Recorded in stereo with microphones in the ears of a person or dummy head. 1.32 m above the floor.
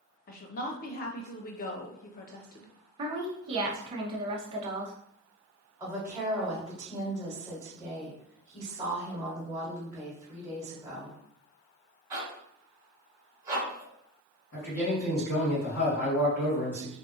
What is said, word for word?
I shall not be happy till we go, he protested. Are we? He asked, turning to the rest of the dolls. A vaquero at the tienda said today he saw him on the Guadalupe three days ago. After getting things going at the hut, I walked over and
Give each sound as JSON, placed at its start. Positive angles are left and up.
{"t": 0.3, "sound": "a woman speaking", "side_deg": 50, "distance_m": 0.6}
{"t": 3.0, "sound": "a woman speaking", "side_deg": -35, "distance_m": 0.6}
{"t": 5.8, "sound": "a woman speaking", "side_deg": -15, "distance_m": 1.2}
{"t": 12.1, "sound": "a zipper", "side_deg": -20, "distance_m": 1.2}
{"t": 14.5, "sound": "a man speaking", "side_deg": 55, "distance_m": 1.6}